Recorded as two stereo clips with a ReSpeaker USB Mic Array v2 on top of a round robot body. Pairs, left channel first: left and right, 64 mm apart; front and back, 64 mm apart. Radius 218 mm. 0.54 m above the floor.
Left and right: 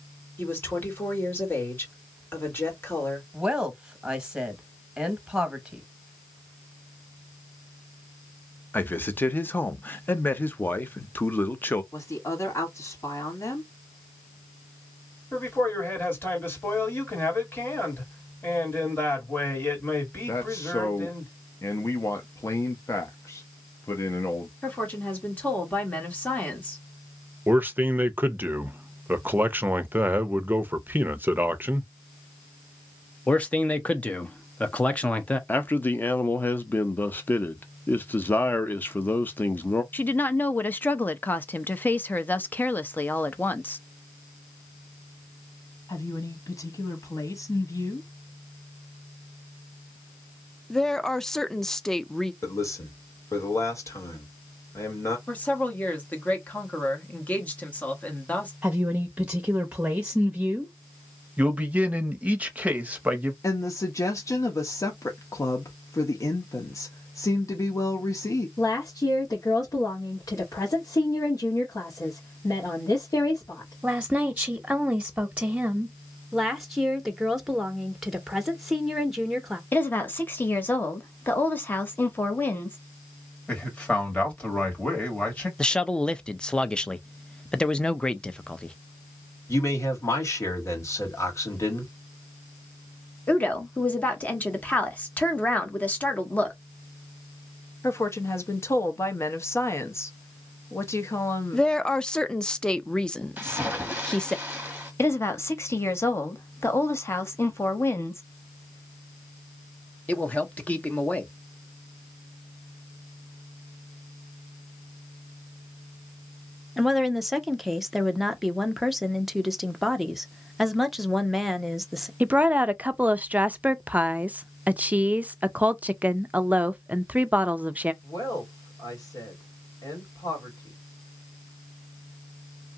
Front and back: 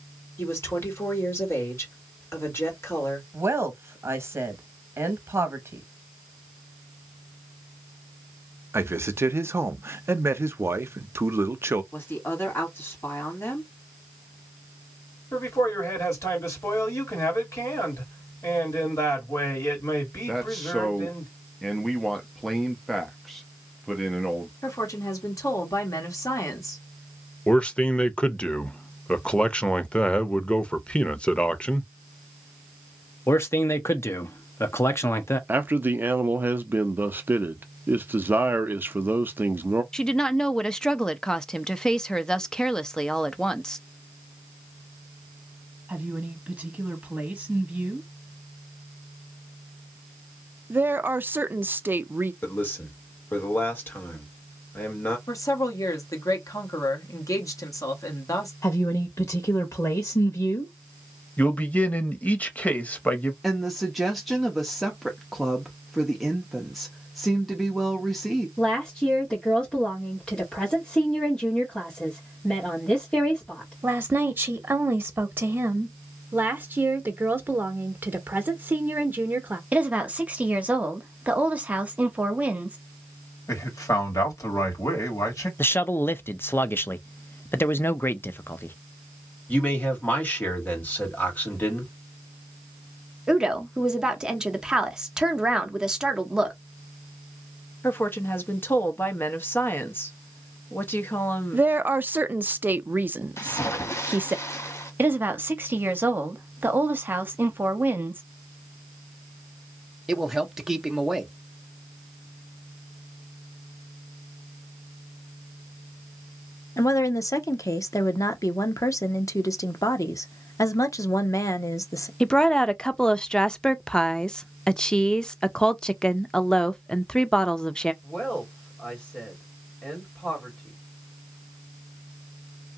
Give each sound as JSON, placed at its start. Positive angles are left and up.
{"t": 0.4, "sound": "a woman speaking", "azimuth_deg": 40, "distance_m": 2.0}
{"t": 3.3, "sound": "a woman speaking", "azimuth_deg": -160, "distance_m": 1.2}
{"t": 8.7, "sound": "a man speaking", "azimuth_deg": 145, "distance_m": 0.8}
{"t": 11.9, "sound": "a woman speaking", "azimuth_deg": 55, "distance_m": 2.0}
{"t": 15.3, "sound": "a man speaking", "azimuth_deg": 35, "distance_m": 2.5}
{"t": 20.3, "sound": "a man speaking", "azimuth_deg": 85, "distance_m": 0.9}
{"t": 24.6, "sound": "a woman speaking", "azimuth_deg": 30, "distance_m": 1.8}
{"t": 27.5, "sound": "a man speaking", "azimuth_deg": -60, "distance_m": 0.8}
{"t": 33.3, "sound": "a man speaking", "azimuth_deg": 30, "distance_m": 1.0}
{"t": 35.5, "sound": "a man speaking", "azimuth_deg": 140, "distance_m": 0.8}
{"t": 39.9, "sound": "a woman speaking", "azimuth_deg": 70, "distance_m": 0.7}
{"t": 45.9, "sound": "a woman speaking", "azimuth_deg": 110, "distance_m": 1.5}
{"t": 50.7, "sound": "a woman speaking", "azimuth_deg": 170, "distance_m": 0.6}
{"t": 52.4, "sound": "a man speaking", "azimuth_deg": 55, "distance_m": 1.8}
{"t": 55.3, "sound": "a woman speaking", "azimuth_deg": 25, "distance_m": 1.5}
{"t": 58.6, "sound": "a woman speaking", "azimuth_deg": -20, "distance_m": 1.3}
{"t": 61.4, "sound": "a man speaking", "azimuth_deg": -45, "distance_m": 1.3}
{"t": 63.4, "sound": "a woman speaking", "azimuth_deg": 90, "distance_m": 1.1}
{"t": 68.6, "sound": "a woman speaking", "azimuth_deg": 75, "distance_m": 1.5}
{"t": 73.8, "sound": "a woman speaking", "azimuth_deg": -150, "distance_m": 1.0}
{"t": 76.3, "sound": "a woman speaking", "azimuth_deg": -170, "distance_m": 1.0}
{"t": 79.7, "sound": "a woman speaking", "azimuth_deg": 130, "distance_m": 1.3}
{"t": 83.5, "sound": "a man speaking", "azimuth_deg": 20, "distance_m": 1.9}
{"t": 85.6, "sound": "a man speaking", "azimuth_deg": 25, "distance_m": 0.7}
{"t": 89.5, "sound": "a man speaking", "azimuth_deg": 60, "distance_m": 2.0}
{"t": 93.3, "sound": "a woman speaking", "azimuth_deg": 115, "distance_m": 1.3}
{"t": 97.8, "sound": "a woman speaking", "azimuth_deg": 50, "distance_m": 1.1}
{"t": 101.5, "sound": "a woman speaking", "azimuth_deg": 155, "distance_m": 0.6}
{"t": 103.4, "sound": "a splash", "azimuth_deg": -25, "distance_m": 1.9}
{"t": 105.0, "sound": "a woman speaking", "azimuth_deg": 130, "distance_m": 1.1}
{"t": 110.1, "sound": "a man speaking", "azimuth_deg": 100, "distance_m": 1.0}
{"t": 116.8, "sound": "a woman speaking", "azimuth_deg": -5, "distance_m": 0.9}
{"t": 122.2, "sound": "a woman speaking", "azimuth_deg": -65, "distance_m": 0.7}
{"t": 128.0, "sound": "a woman speaking", "azimuth_deg": 75, "distance_m": 1.8}